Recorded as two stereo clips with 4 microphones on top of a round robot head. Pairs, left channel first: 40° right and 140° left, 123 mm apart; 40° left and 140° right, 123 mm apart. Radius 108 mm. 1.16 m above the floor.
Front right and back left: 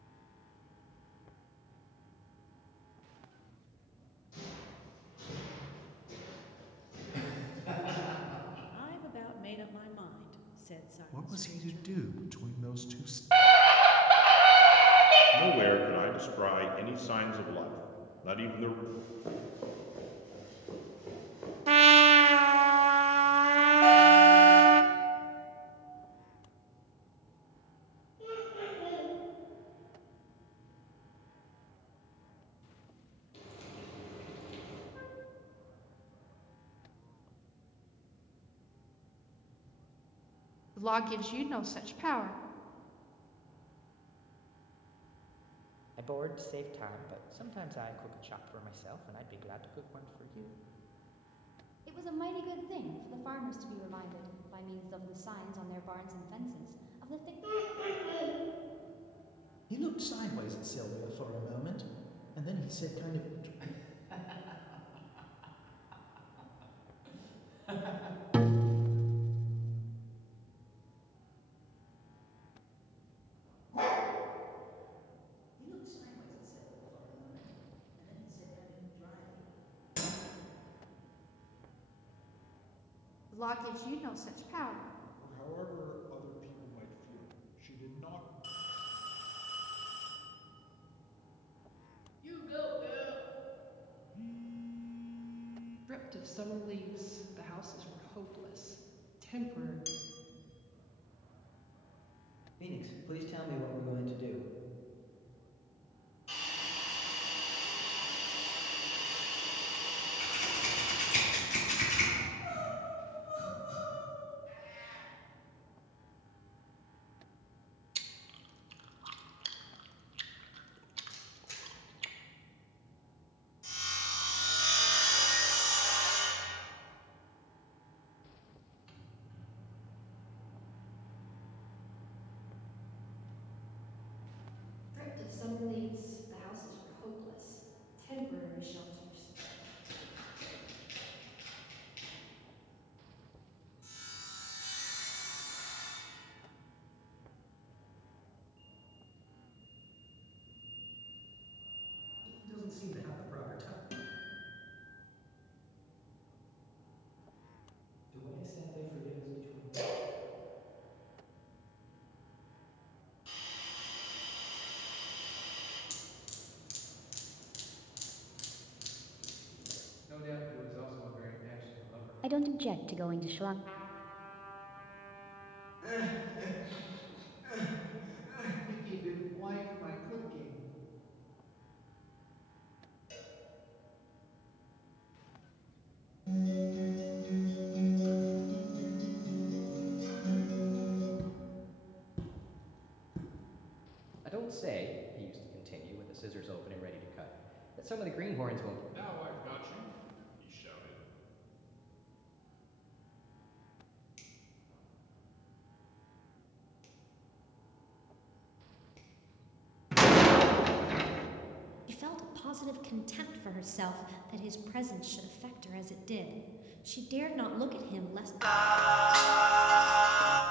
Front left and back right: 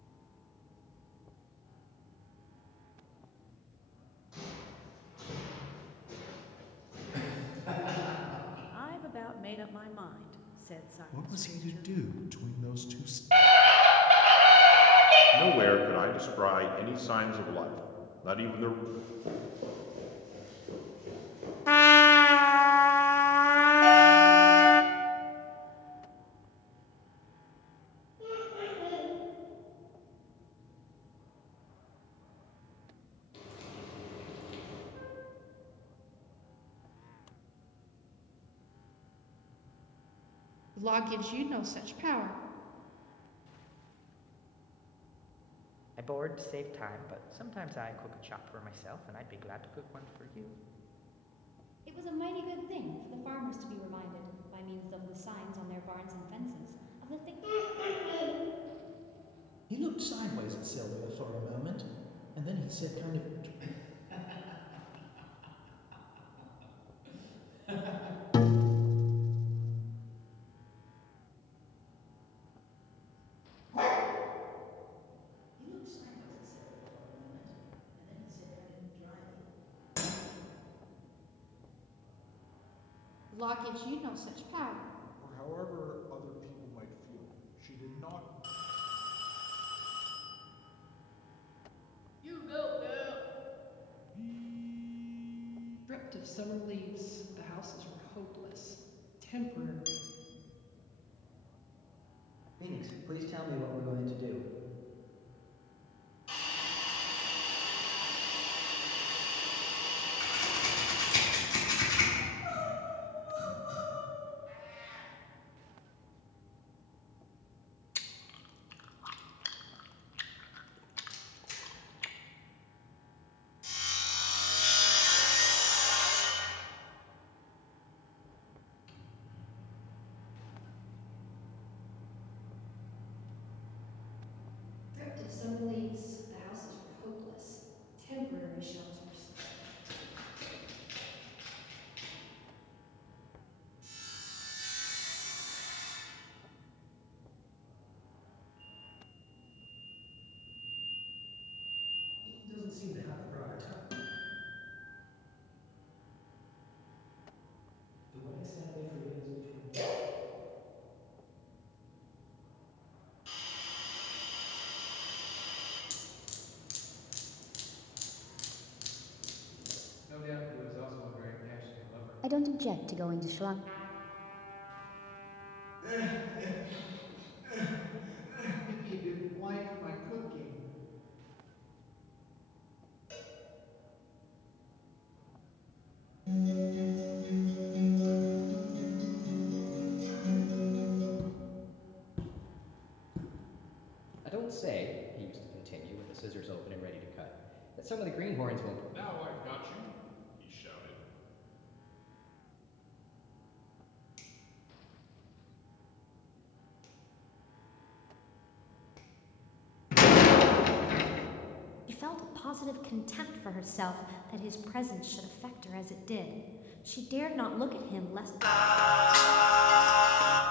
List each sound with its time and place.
4.3 s footsteps: 55° right, 3.5 m; by 8.1 s 25° right, 5 m
7.1 s laughter: 70° right, 4.5 m
8.7 s a woman speaking: 35° right, 0.7 m
11.1 s a man speaking: 40° left, 0.9 m
13.3 s a scream: 145° right, 1.6 m
15.3 s a man speaking: 15° right, 0.9 m
18.9 s running footsteps: 115° right, 1.3 m; by 21.6 s 125° right, 4.5 m
21.7 s a trumpet: 110° left, 0.5 m
23.8 s an alarm: 115° right, 1.9 m
28.2 s laughter: 75° right, 3.5 m
33.3 s frying: 5° right, 2.5 m
34.9 s a flute: 135° right, 1.7 m
40.8 s a woman speaking: 125° right, 0.6 m
46.0 s a man speaking: 145° left, 0.8 m
51.9 s a woman speaking: 165° right, 1.1 m
57.4 s laughter: 65° left, 3 m
59.7 s a man speaking: 95° right, 1.2 m
63.6 s laughter: 145° right, 2.5 m
68.3 s a piano: 65° left, 0.6 m
73.7 s a dog barking: straight ahead, 2 m
75.6 s a man speaking: 115° right, 3.5 m
80.0 s breaking glass: 25° right, 2 m
83.3 s a woman speaking: 105° right, 0.8 m
85.2 s a man speaking: 20° right, 0.9 m
88.4 s a phone ringing: 10° right, 2 m
92.2 s a child speaking: 50° right, 1.9 m
94.1 s a phone buzzing: 45° right, 0.5 m
95.9 s a woman speaking: 55° left, 1.9 m
99.9 s a bell: 10° right, 1.2 m
102.6 s a man speaking: 80° right, 1.8 m
106.3 s a hiss: 5° right, 4.5 m
110.2 s scissors: 20° right, 2 m
112.2 s crying: straight ahead, 2.5 m
114.5 s a cat meowing: 60° right, 2 m
118.0 s chewing: 110° left, 0.8 m
121.1 s a camera shutter: 25° left, 2.5 m
123.6 s sawing: 20° left, 4 m
128.9 s a microwave: 55° left, 1.7 m
134.9 s a woman speaking: 120° right, 4.5 m
139.3 s crumpling: 35° right, 4.5 m
143.8 s sawing: 115° right, 1.6 m
148.6 s an explosion: 130° right, 4 m
152.2 s a man speaking: 135° right, 4.5 m
153.9 s a guitar: 15° right, 1.0 m
158.1 s a man speaking: 75° right, 4 m
159.7 s a splash: 105° right, 4 m
163.2 s a hiss: 5° left, 4.5 m
165.9 s dripping: 5° right, 1.1 m
170.1 s a man speaking: 50° left, 1.9 m
172.2 s a woman speaking: 160° right, 0.6 m
173.7 s a trumpet: 125° right, 1.2 m
175.8 s crying: 125° right, 2.5 m
178.7 s a woman speaking: 30° left, 2.0 m
183.1 s a cowbell: 35° right, 2.5 m
186.3 s a guitar: 95° right, 2 m
191.2 s footsteps: 40° left, 1.1 m; by 194.2 s 105° right, 1.8 m
194.2 s a man speaking: 55° left, 0.8 m
198.9 s a man speaking: 75° left, 1.6 m
204.2 s a finger snap: 15° right, 2 m
209.9 s a door slam: 50° left, 0.7 m
211.9 s a woman speaking: 120° left, 0.8 m
218.4 s singing: 50° left, 0.9 m